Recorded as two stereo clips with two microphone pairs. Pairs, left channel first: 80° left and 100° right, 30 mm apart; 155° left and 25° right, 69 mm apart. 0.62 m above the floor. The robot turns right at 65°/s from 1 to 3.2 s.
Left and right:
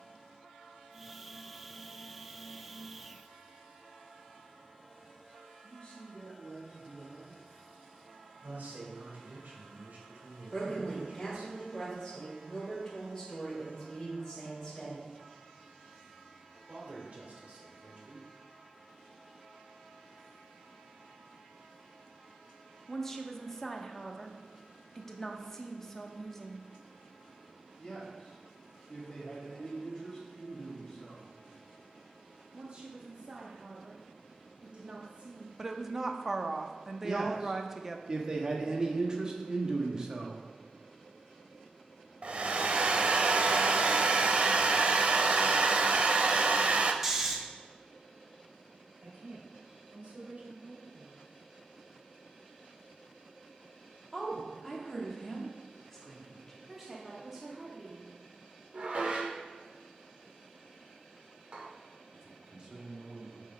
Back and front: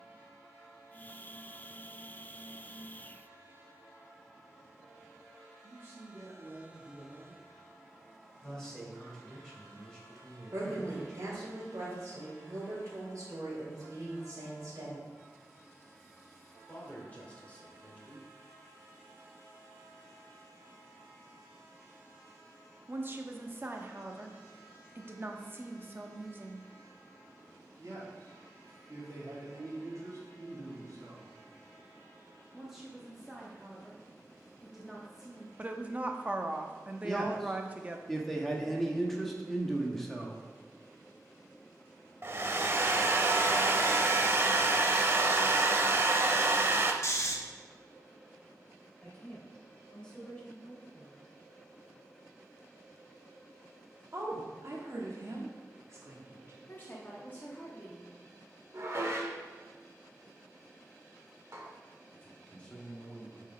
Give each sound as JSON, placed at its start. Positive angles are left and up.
{"t": 5.6, "sound": "a man speaking", "azimuth_deg": 20, "distance_m": 1.4}
{"t": 8.4, "sound": "a man speaking", "azimuth_deg": -120, "distance_m": 2.5}
{"t": 10.5, "sound": "a woman speaking", "azimuth_deg": 5, "distance_m": 2.0}
{"t": 16.7, "sound": "a man speaking", "azimuth_deg": -135, "distance_m": 1.7}
{"t": 22.9, "sound": "a woman speaking", "azimuth_deg": 10, "distance_m": 0.7}
{"t": 27.8, "sound": "a man speaking", "azimuth_deg": 10, "distance_m": 2.5}
{"t": 32.5, "sound": "a woman speaking", "azimuth_deg": -100, "distance_m": 0.8}
{"t": 35.6, "sound": "a woman speaking", "azimuth_deg": -45, "distance_m": 0.5}
{"t": 37.0, "sound": "a man speaking", "azimuth_deg": -120, "distance_m": 1.0}
{"t": 42.2, "sound": "a hair dryer", "azimuth_deg": -70, "distance_m": 0.6}
{"t": 47.0, "sound": "snoring", "azimuth_deg": 180, "distance_m": 0.8}
{"t": 49.0, "sound": "a woman speaking", "azimuth_deg": -125, "distance_m": 2.5}
{"t": 54.1, "sound": "a woman speaking", "azimuth_deg": 5, "distance_m": 1.1}
{"t": 56.7, "sound": "a woman speaking", "azimuth_deg": -175, "distance_m": 1.1}
{"t": 58.7, "sound": "dishes clattering", "azimuth_deg": -65, "distance_m": 1.2}
{"t": 62.1, "sound": "a man speaking", "azimuth_deg": -145, "distance_m": 1.3}